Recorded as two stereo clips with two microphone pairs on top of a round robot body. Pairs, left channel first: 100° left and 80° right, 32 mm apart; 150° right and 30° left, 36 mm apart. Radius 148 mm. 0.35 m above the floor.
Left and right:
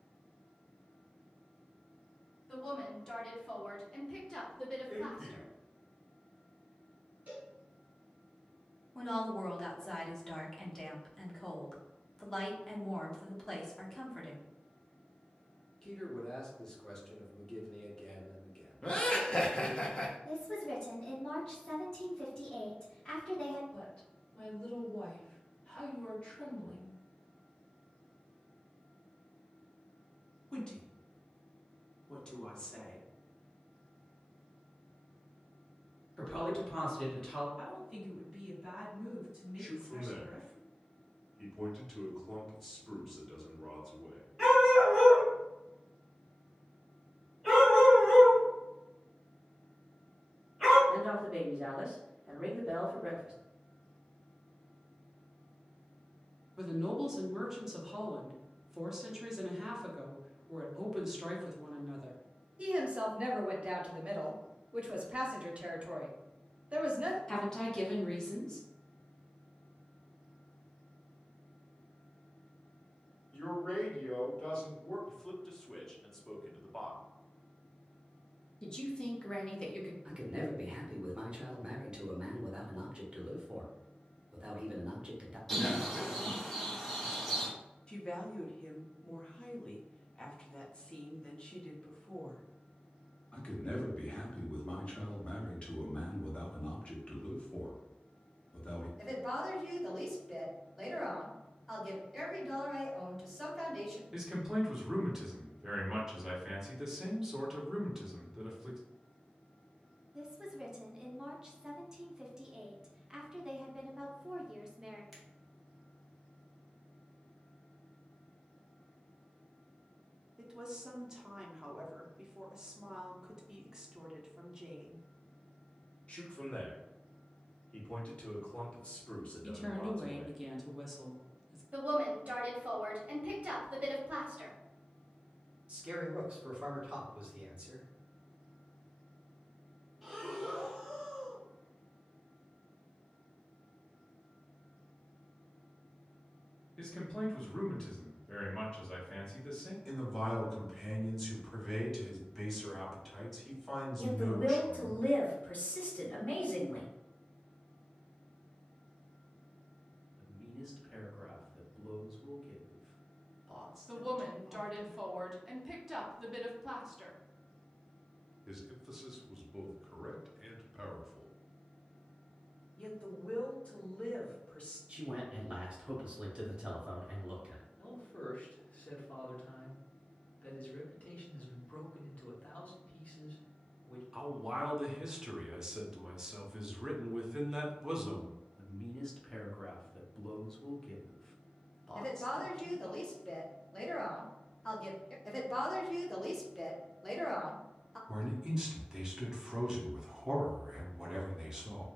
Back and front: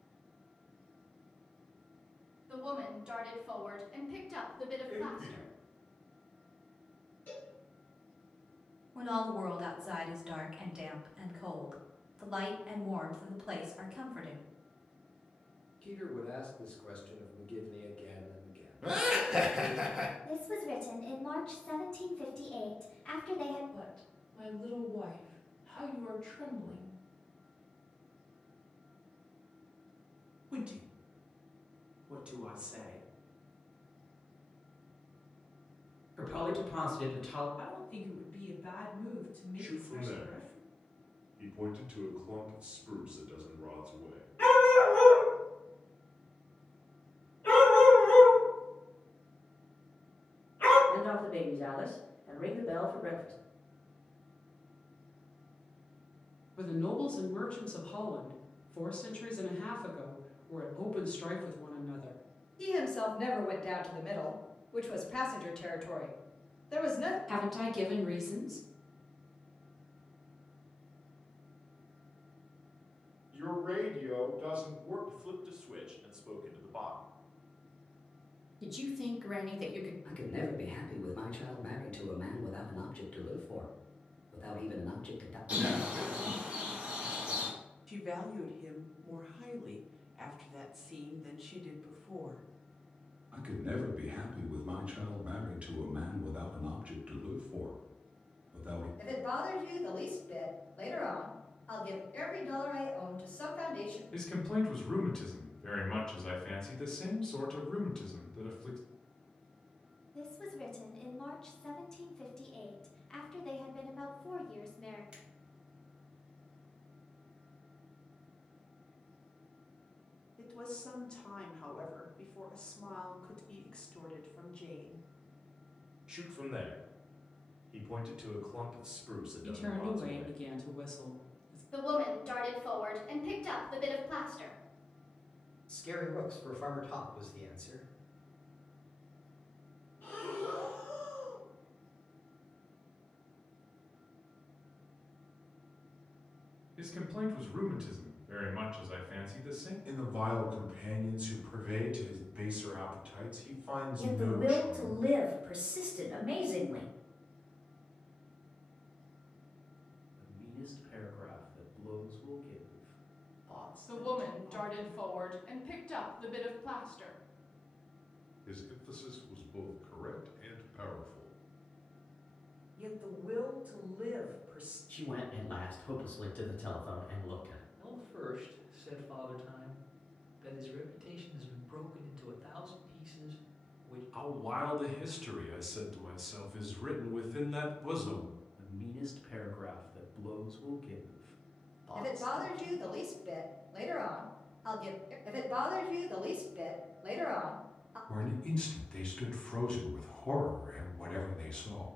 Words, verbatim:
The woman darted forward and picked up the bit of plaster. When all the world outside is dark and damp and cold, the light and warmth of the place are comforting. Peter would ask this question of McGivney again and again. This was written in March seventeen fifty-eight, after they had... But, my little wife, how you are trembling. Winty, what do I say? For Polly deposited the tall... I don't think it would be a bad move to make Shoot from there. He pointed to a clump of spruce a dozen rods away. Send off the babies, Alice, and ring the bell for breakfast. For the nobles and merchants of Holland, four centuries and a half ago, were at open strife with one another. He himself never went down to the middle, which was passenger territory. There was no... Haven't I given reasons? Your radio doesn't work. He flipped a switch and spoke into the bottom. Did you think, Granny, that you could... I could never be happy with my child married to a man without an object to live for. Without even an object to die. She valued him more highly after that scene than she did before. I could never be happy with my child married to a man without an object to live for. Without... If it bothers you the least bit, later on, I'll give every dollar I own to some foundation. His complaint was rheumatism, very much as I fancy the same sort of rheumatism that afflicts... This was written in March seventeen fifty-eight, after they had been about four years married. It was some time, however, before a smile could be extorted from Jane. Shoot from there. He pointed to a clump of spruce a dozen He turned away and began to whistle. The woman darted forward and picked up the bit of plaster. Scary looks for Farmer Top was the answer. His complaint was rheumatism, very much as I fancy the same. In the vile companions who pervade to his baser appetites, he finds Yet no the will charm. to live persisted amazingly. The meanest paragraph that blows will give. Thoughts. The woman darted forward and picked up the bit of plaster. His emphasis was both correct and powerful. Yet the will to live persisted. She went at last hopelessly to the telephone and looked at it. Well, first, said Father Time, that his reputation has been broken into a thousand pieces, which... How wild a history, I said to myself, is written within that bosom. The meanest paragraph that blows will give. If it bothers you the least bit, later on, I'll give... If it bothers you the least bit, later on... I'll... For an instant they stood frozen with horror at whatever they saw.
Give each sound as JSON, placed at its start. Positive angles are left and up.
{"t": 2.5, "sound": "a woman speaking", "azimuth_deg": 35, "distance_m": 1.4}
{"t": 4.9, "sound": "a man speaking", "azimuth_deg": -20, "distance_m": 1.1}
{"t": 7.3, "sound": "a cowbell", "azimuth_deg": -125, "distance_m": 1.3}
{"t": 8.9, "sound": "a woman speaking", "azimuth_deg": 50, "distance_m": 1.1}
{"t": 15.8, "sound": "a man speaking", "azimuth_deg": 165, "distance_m": 1.1}
{"t": 18.8, "sound": "laughter", "azimuth_deg": 85, "distance_m": 1.0}
{"t": 20.2, "sound": "a woman speaking", "azimuth_deg": 160, "distance_m": 1.2}
{"t": 23.7, "sound": "a woman speaking", "azimuth_deg": 145, "distance_m": 1.4}
{"t": 30.5, "sound": "a woman speaking", "azimuth_deg": 55, "distance_m": 1.4}
{"t": 36.2, "sound": "a woman speaking", "azimuth_deg": 135, "distance_m": 1.4}
{"t": 37.6, "sound": "a woman speaking", "azimuth_deg": -150, "distance_m": 2.0}
{"t": 39.6, "sound": "a man speaking", "azimuth_deg": 30, "distance_m": 1.5}
{"t": 44.4, "sound": "a dog barking", "azimuth_deg": -175, "distance_m": 1.6}
{"t": 50.9, "sound": "a woman speaking", "azimuth_deg": -145, "distance_m": 1.0}
{"t": 56.6, "sound": "a woman speaking", "azimuth_deg": -150, "distance_m": 0.9}
{"t": 62.6, "sound": "a woman speaking", "azimuth_deg": -90, "distance_m": 1.0}
{"t": 67.3, "sound": "a woman speaking", "azimuth_deg": 120, "distance_m": 1.2}
{"t": 73.3, "sound": "a man speaking", "azimuth_deg": 65, "distance_m": 1.7}
{"t": 75.1, "sound": "a man speaking", "azimuth_deg": 50, "distance_m": 0.9}
{"t": 78.6, "sound": "a man speaking", "azimuth_deg": 110, "distance_m": 0.9}
{"t": 80.0, "sound": "a man speaking", "azimuth_deg": -125, "distance_m": 1.1}
{"t": 85.5, "sound": "a bird", "azimuth_deg": 20, "distance_m": 1.8}
{"t": 87.9, "sound": "a woman speaking", "azimuth_deg": 115, "distance_m": 1.0}
{"t": 93.3, "sound": "a man speaking", "azimuth_deg": 65, "distance_m": 1.2}
{"t": 99.0, "sound": "a woman speaking", "azimuth_deg": -175, "distance_m": 1.8}
{"t": 104.1, "sound": "a man speaking", "azimuth_deg": -140, "distance_m": 1.3}
{"t": 110.1, "sound": "a woman speaking", "azimuth_deg": -105, "distance_m": 0.9}
{"t": 115.1, "sound": "a finger snap", "azimuth_deg": 10, "distance_m": 1.5}
{"t": 120.4, "sound": "a woman speaking", "azimuth_deg": -130, "distance_m": 0.9}
{"t": 126.1, "sound": "a man speaking", "azimuth_deg": 85, "distance_m": 1.4}
{"t": 129.4, "sound": "a woman speaking", "azimuth_deg": -170, "distance_m": 0.9}
{"t": 131.7, "sound": "a woman speaking", "azimuth_deg": -105, "distance_m": 1.1}
{"t": 135.7, "sound": "a man speaking", "azimuth_deg": -110, "distance_m": 1.6}
{"t": 140.0, "sound": "breathing", "azimuth_deg": -170, "distance_m": 0.8}
{"t": 146.8, "sound": "a man speaking", "azimuth_deg": 75, "distance_m": 1.1}
{"t": 149.8, "sound": "a man speaking", "azimuth_deg": 20, "distance_m": 1.7}
{"t": 154.0, "sound": "a woman speaking", "azimuth_deg": 80, "distance_m": 1.8}
{"t": 160.2, "sound": "a woman speaking", "azimuth_deg": -165, "distance_m": 1.2}
{"t": 163.9, "sound": "a woman speaking", "azimuth_deg": -155, "distance_m": 1.0}
{"t": 168.5, "sound": "a man speaking", "azimuth_deg": -155, "distance_m": 0.8}
{"t": 172.8, "sound": "a woman speaking", "azimuth_deg": 65, "distance_m": 1.4}
{"t": 174.9, "sound": "a man speaking", "azimuth_deg": -135, "distance_m": 1.7}
{"t": 177.8, "sound": "a man speaking", "azimuth_deg": 95, "distance_m": 1.3}
{"t": 184.1, "sound": "a man speaking", "azimuth_deg": -45, "distance_m": 0.8}
{"t": 188.6, "sound": "a woman speaking", "azimuth_deg": 155, "distance_m": 0.9}
{"t": 191.9, "sound": "a woman speaking", "azimuth_deg": 105, "distance_m": 1.0}
{"t": 195.2, "sound": "a woman speaking", "azimuth_deg": 20, "distance_m": 1.0}
{"t": 198.1, "sound": "a man speaking", "azimuth_deg": -130, "distance_m": 1.0}